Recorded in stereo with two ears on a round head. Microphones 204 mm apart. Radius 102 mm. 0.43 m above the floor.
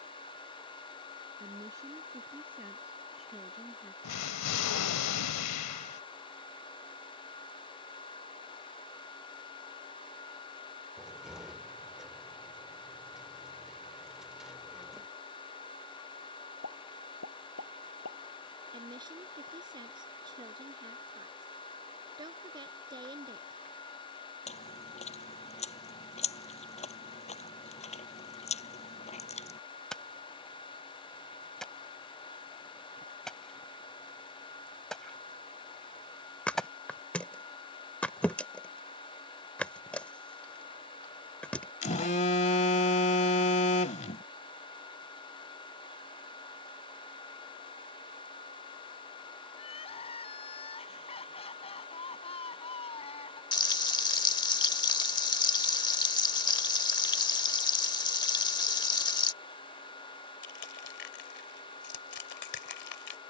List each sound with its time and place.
1.4 s a woman speaking: 15° right (ahead or behind); by 3.9 s 5° left (ahead or behind)
4.0 s an explosion: 80° left
11.0 s a cupboard door: centre (ahead or behind)
16.6 s a pop: 75° left (ahead or behind)
18.7 s a woman speaking: 20° right (ahead or behind)
24.5 s chewing: 30° left (ahead or behind)
29.9 s hammering: 5° left (ahead or behind)
36.5 s a thud: 5° left (ahead or behind)
41.8 s a phone buzzing: 30° left (ahead or behind)
49.5 s crying: 25° left (ahead or behind)
53.5 s frying: 20° left (ahead or behind)
60.4 s crushing: 50° left (ahead or behind)